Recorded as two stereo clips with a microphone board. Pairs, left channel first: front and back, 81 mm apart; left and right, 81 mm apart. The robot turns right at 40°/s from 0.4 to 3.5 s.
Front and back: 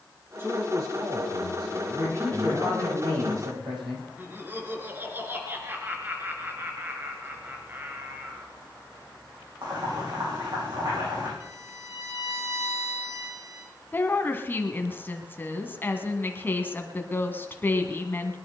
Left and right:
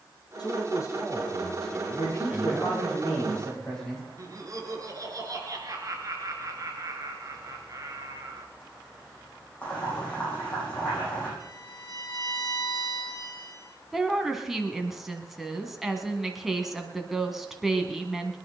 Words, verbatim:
So what was called? Repeat your author's name, said Frederick. There are a few instances, as in the case of the ghost baby meant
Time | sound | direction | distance
0.4 | a man speaking | 120° left | 4 m
2.0 | a man speaking | 115° left | 6.5 m
4.2 | laughter | 120° right | 2.5 m
9.6 | boiling | 160° left | 9.5 m
11.4 | a violin | 130° left | 4 m
13.9 | a woman speaking | 10° right | 1.4 m